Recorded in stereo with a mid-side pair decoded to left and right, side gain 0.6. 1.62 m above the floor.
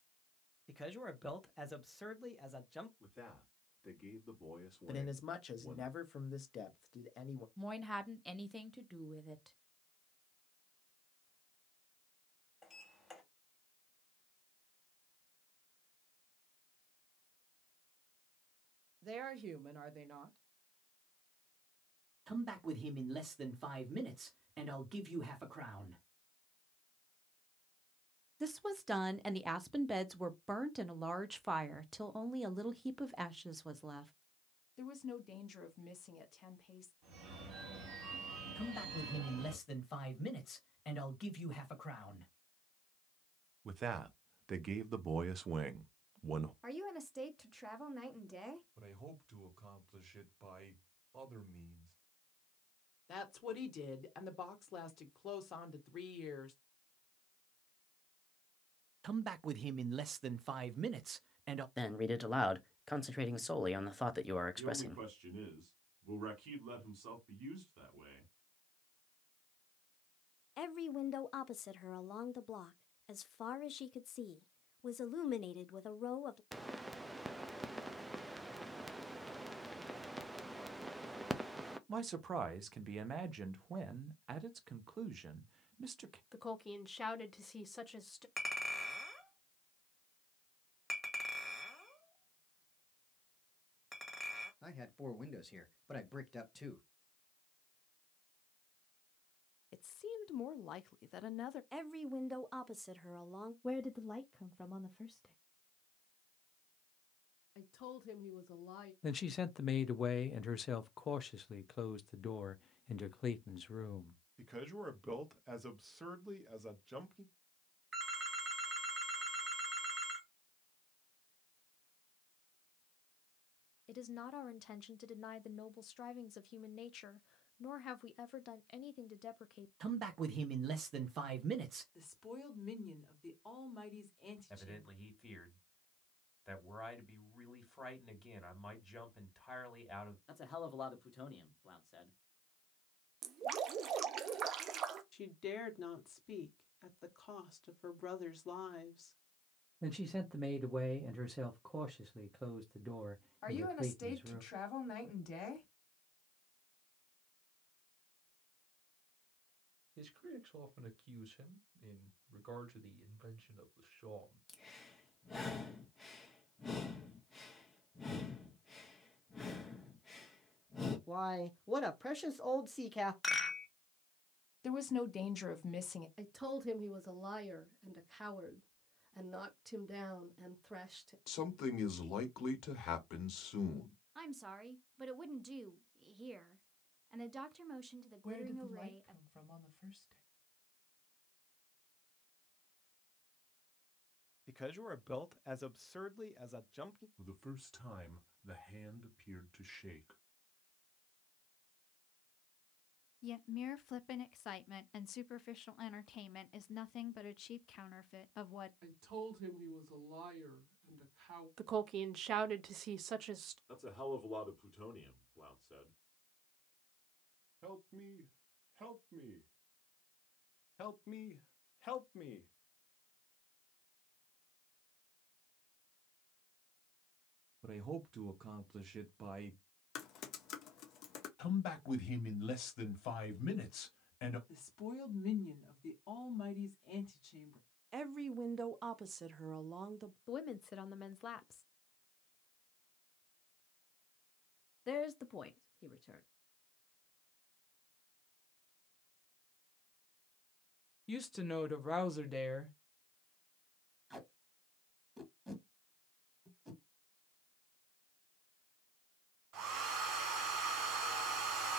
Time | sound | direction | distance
0.7 | a man speaking | straight ahead | 1.0 m
3.0 | a man speaking | 10° left | 1.5 m
4.9 | a man speaking | 45° left | 1.0 m
7.6 | a woman speaking | 5° right | 0.9 m
12.6 | a sliding door | 10° left | 2 m
19.0 | a woman speaking | 50° right | 0.9 m
22.3 | a man speaking | 35° right | 1.3 m
28.4 | a woman speaking | 15° right | 0.8 m
34.8 | a woman speaking | 45° left | 1.0 m
37.0 | a phone ringing | 70° right | 1.8 m
38.5 | a man speaking | 40° left | 1.6 m
43.6 | a man speaking | 40° right | 0.7 m
46.6 | a woman speaking | 10° right | 1.3 m
48.8 | a man speaking | 45° right | 1.6 m
53.1 | a woman speaking | 45° left | 1.4 m
59.0 | a man speaking | 45° right | 0.5 m
61.8 | a man speaking | 5° left | 0.8 m
64.6 | a man speaking | 65° right | 2 m
70.6 | a woman speaking | 50° left | 0.6 m
76.5 | a pop | 15° right | 0.5 m
81.9 | a man speaking | 40° right | 0.8 m
86.3 | a woman speaking | 10° left | 1.0 m
88.4 | a clink | straight ahead | 1.8 m
94.6 | a man speaking | 10° left | 1.2 m
99.7 | a woman speaking | 50° left | 0.5 m
101.7 | a woman speaking | 5° right | 0.7 m
103.6 | a woman speaking | 5° left | 0.5 m
107.5 | a woman speaking | 70° left | 0.7 m
109.0 | a man speaking | 40° left | 0.7 m
114.4 | a man speaking | 20° right | 1.1 m
117.9 | a phone ringing | 30° right | 1.5 m
123.9 | a woman speaking | 55° left | 0.7 m
129.8 | a man speaking | 50° right | 0.9 m
131.9 | a woman speaking | 20° left | 1.8 m
134.5 | a man speaking | 10° left | 2 m
140.3 | a man speaking | 40° left | 1.3 m
143.2 | dripping | 55° right | 0.7 m
145.1 | a woman speaking | 40° left | 1.3 m
149.8 | a man speaking | 15° right | 0.9 m
153.4 | a woman speaking | 50° left | 1.5 m
160.0 | a man speaking | 50° right | 1.7 m
164.5 | breathing | 15° left | 1.3 m
171.1 | a man speaking | 5° left | 0.9 m
173.2 | a rattle | 5° left | 1.8 m
174.6 | a woman speaking | 30° left | 1.0 m
176.2 | a woman speaking | 15° right | 1.1 m
181.3 | a man speaking | 60° left | 1.4 m
184.2 | a woman speaking | 25° right | 0.7 m
188.2 | a woman speaking | 15° left | 2 m
194.5 | a man speaking | 5° left | 0.6 m
197.2 | a man speaking | 15° right | 0.9 m
203.2 | a woman speaking | 55° left | 0.6 m
208.8 | a woman speaking | 70° right | 2 m
211.6 | a woman speaking | 60° right | 0.6 m
213.7 | a man speaking | 20° left | 1.7 m
217.6 | a man speaking | 45° right | 1.3 m
220.8 | a man speaking | 55° left | 1.1 m
227.6 | a man speaking | 40° right | 0.8 m
229.9 | typing on a keyboard | 55° left | 0.9 m
231.4 | a man speaking | 70° left | 1.5 m
234.5 | a woman speaking | 65° left | 1.2 m
237.9 | a woman speaking | 35° right | 0.7 m
240.3 | a woman speaking | 40° left | 0.7 m
244.9 | a woman speaking | 35° left | 0.7 m
251.1 | a woman speaking | 10° left | 1.0 m
254.1 | tape being pulled | 15° right | 1.7 m
259.5 | a hair dryer | 70° right | 2.5 m